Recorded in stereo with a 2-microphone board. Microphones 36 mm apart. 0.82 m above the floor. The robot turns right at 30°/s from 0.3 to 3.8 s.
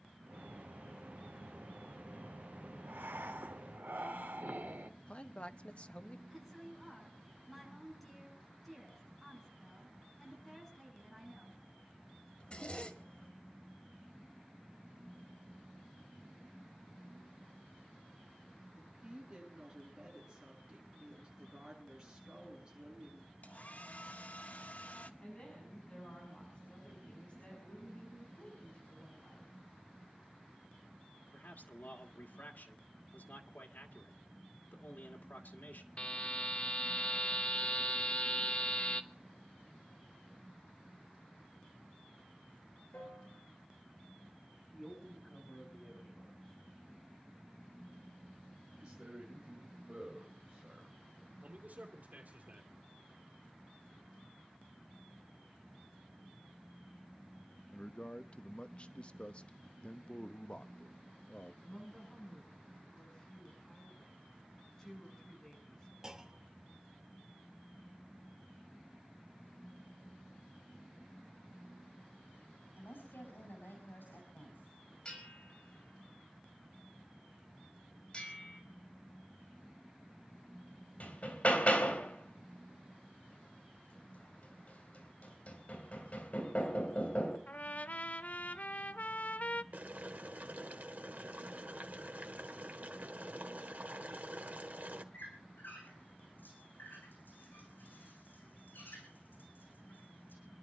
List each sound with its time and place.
2.9 s breathing: 85° right, 1.4 m; by 4.9 s 70° right (ahead or behind), 1.4 m
5.0 s a man speaking: 35° left (ahead or behind), 0.8 m
6.3 s a woman speaking: 5° left (ahead or behind), 9.5 m
12.4 s a zipper: 35° left (ahead or behind), 1.9 m
18.8 s a woman speaking: 20° right (ahead or behind), 8.5 m
23.4 s a hair dryer: 45° left (ahead or behind), 1.5 m
25.2 s a woman speaking: 30° left (ahead or behind), 7.5 m
31.3 s a man speaking: 60° left (ahead or behind), 2 m
36.0 s a buzzer: 30° left (ahead or behind), 1.1 m
42.9 s a piano: 60° left (ahead or behind), 5.5 m
44.7 s a man speaking: 20° left (ahead or behind), 7 m
48.8 s a man speaking: 20° right (ahead or behind), 3.5 m
51.4 s a man speaking: 50° right (ahead or behind), 2.5 m
57.7 s a man speaking: 30° left (ahead or behind), 0.8 m
61.6 s a woman speaking: 15° left (ahead or behind), 8.5 m
66.0 s a clunk: 15° right (ahead or behind), 1.9 m
72.8 s a woman speaking: 80° left, 6 m
75.0 s a bell: 30° left (ahead or behind), 5.5 m
81.0 s hammering: 45° left (ahead or behind), 3 m
87.5 s a trumpet: 50° left (ahead or behind), 0.7 m
89.7 s boiling: 55° right (ahead or behind), 1.6 m
95.1 s a squeak: 65° left (ahead or behind), 5.5 m